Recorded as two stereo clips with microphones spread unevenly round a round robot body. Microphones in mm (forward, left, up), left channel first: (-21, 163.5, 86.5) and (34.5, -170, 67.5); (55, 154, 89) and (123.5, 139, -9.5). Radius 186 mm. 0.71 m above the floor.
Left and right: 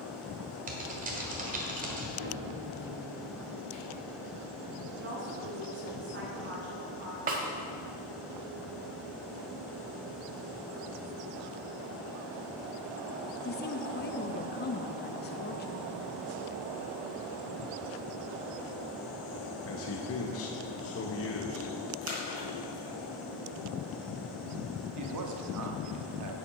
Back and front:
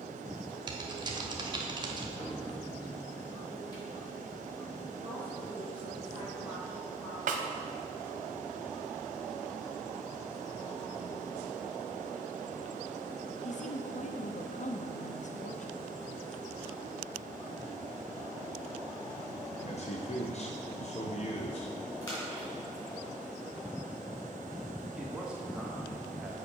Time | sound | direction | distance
0.7 | typing on a keyboard | 15° right | 1.3 m
2.2 | a cupboard door | 115° left | 3 m
5.0 | a woman speaking | 135° right | 2 m
7.3 | a snare drum | 30° right | 0.5 m
13.4 | a woman speaking | 125° left | 0.7 m
19.7 | a man speaking | 105° left | 0.9 m
22.0 | a splash | 150° left | 3.5 m
25.0 | a man speaking | 50° right | 1.1 m